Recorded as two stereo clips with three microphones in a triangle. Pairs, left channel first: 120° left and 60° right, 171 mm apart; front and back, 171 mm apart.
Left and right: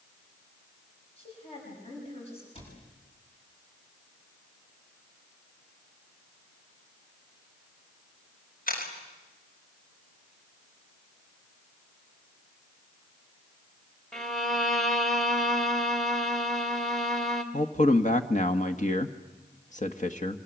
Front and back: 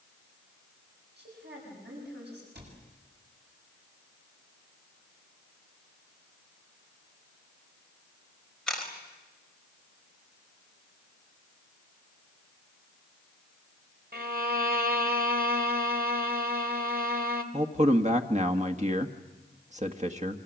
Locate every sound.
1.2 s a woman speaking: 175° left, 7 m
2.5 s a cupboard door: 175° left, 9 m
8.7 s a camera shutter: 85° left, 4.5 m
14.1 s a violin: 150° right, 1.8 m
17.5 s a man speaking: 145° left, 1.6 m